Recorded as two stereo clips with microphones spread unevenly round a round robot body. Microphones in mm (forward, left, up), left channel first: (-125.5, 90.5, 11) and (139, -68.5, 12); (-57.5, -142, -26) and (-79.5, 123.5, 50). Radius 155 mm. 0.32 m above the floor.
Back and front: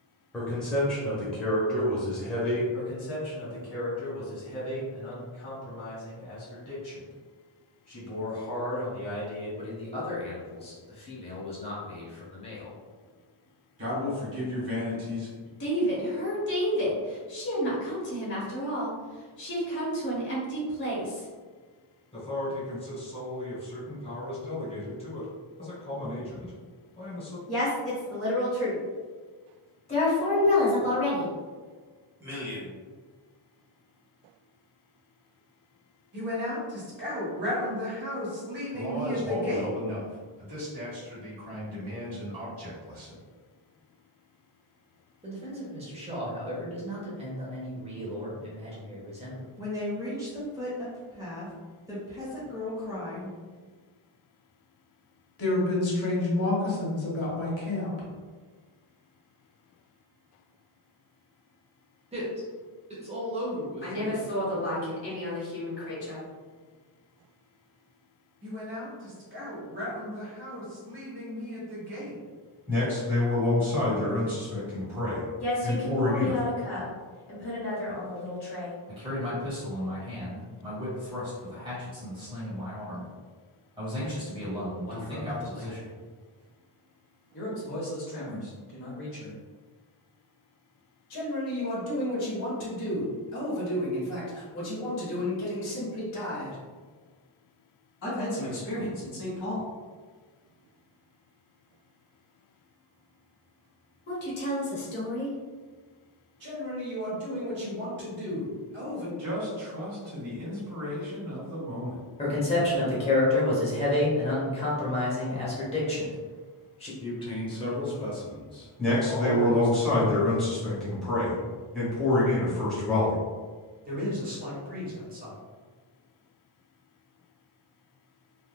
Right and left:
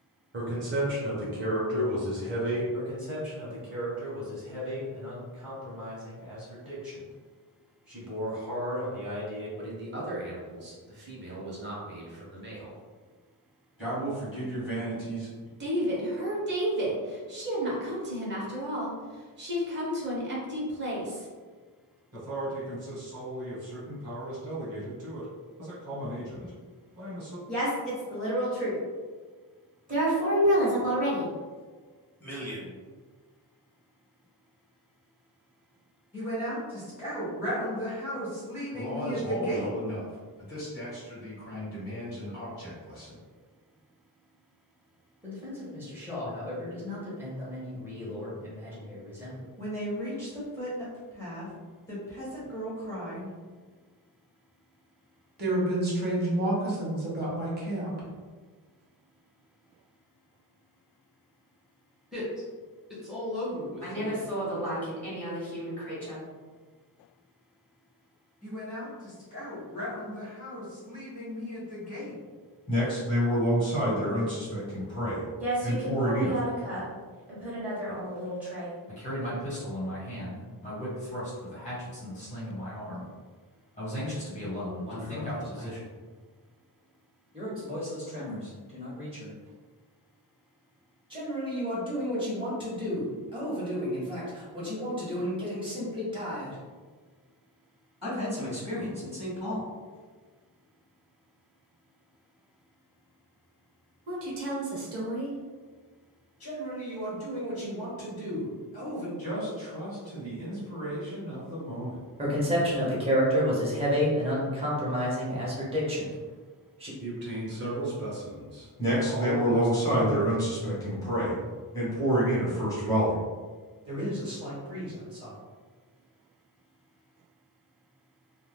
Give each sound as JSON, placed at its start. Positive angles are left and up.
{"t": 0.3, "sound": "a man speaking", "azimuth_deg": 65, "distance_m": 0.9}
{"t": 2.7, "sound": "a man speaking", "azimuth_deg": -170, "distance_m": 1.9}
{"t": 9.6, "sound": "a man speaking", "azimuth_deg": 115, "distance_m": 0.9}
{"t": 13.8, "sound": "a man speaking", "azimuth_deg": -5, "distance_m": 1.6}
{"t": 15.6, "sound": "a woman speaking", "azimuth_deg": 140, "distance_m": 1.1}
{"t": 22.1, "sound": "a man speaking", "azimuth_deg": 90, "distance_m": 1.5}
{"t": 27.5, "sound": "a woman speaking", "azimuth_deg": -125, "distance_m": 1.1}
{"t": 29.9, "sound": "a woman speaking", "azimuth_deg": 150, "distance_m": 1.2}
{"t": 32.2, "sound": "a man speaking", "azimuth_deg": -100, "distance_m": 0.9}
{"t": 36.1, "sound": "a woman speaking", "azimuth_deg": -5, "distance_m": 1.2}
{"t": 38.7, "sound": "a man speaking", "azimuth_deg": -80, "distance_m": 1.5}
{"t": 45.2, "sound": "a man speaking", "azimuth_deg": -20, "distance_m": 0.8}
{"t": 49.6, "sound": "a woman speaking", "azimuth_deg": -95, "distance_m": 1.1}
{"t": 55.4, "sound": "a woman speaking", "azimuth_deg": 150, "distance_m": 1.1}
{"t": 62.1, "sound": "a woman speaking", "azimuth_deg": -45, "distance_m": 0.9}
{"t": 63.8, "sound": "a woman speaking", "azimuth_deg": -160, "distance_m": 1.8}
{"t": 68.4, "sound": "a woman speaking", "azimuth_deg": -65, "distance_m": 1.3}
{"t": 72.7, "sound": "a man speaking", "azimuth_deg": -110, "distance_m": 1.7}
{"t": 75.4, "sound": "a woman speaking", "azimuth_deg": -170, "distance_m": 2.0}
{"t": 78.9, "sound": "a man speaking", "azimuth_deg": -100, "distance_m": 1.6}
{"t": 84.8, "sound": "a man speaking", "azimuth_deg": 175, "distance_m": 1.3}
{"t": 87.3, "sound": "a man speaking", "azimuth_deg": 175, "distance_m": 1.8}
{"t": 91.1, "sound": "a man speaking", "azimuth_deg": 175, "distance_m": 1.8}
{"t": 98.0, "sound": "a man speaking", "azimuth_deg": 170, "distance_m": 2.0}
{"t": 104.1, "sound": "a woman speaking", "azimuth_deg": 120, "distance_m": 1.1}
{"t": 106.4, "sound": "a man speaking", "azimuth_deg": -65, "distance_m": 1.7}
{"t": 109.2, "sound": "a man speaking", "azimuth_deg": -50, "distance_m": 1.7}
{"t": 112.2, "sound": "a man speaking", "azimuth_deg": 170, "distance_m": 0.9}
{"t": 117.0, "sound": "a man speaking", "azimuth_deg": 105, "distance_m": 0.9}
{"t": 118.8, "sound": "a man speaking", "azimuth_deg": -125, "distance_m": 1.1}
{"t": 123.8, "sound": "a man speaking", "azimuth_deg": 10, "distance_m": 1.2}